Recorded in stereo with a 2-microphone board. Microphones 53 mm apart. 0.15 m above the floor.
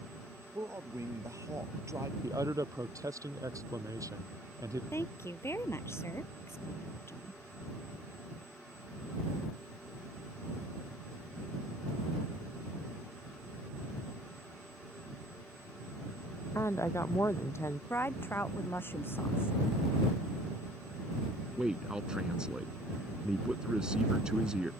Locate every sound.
0.5 s a man speaking: 60° right (ahead or behind)
2.2 s a man speaking: 70° right (ahead or behind)
4.9 s a woman speaking: 50° left (ahead or behind)
16.6 s a woman speaking: 50° left (ahead or behind)
17.9 s a woman speaking: 40° left (ahead or behind)
21.6 s a man speaking: 15° right (ahead or behind)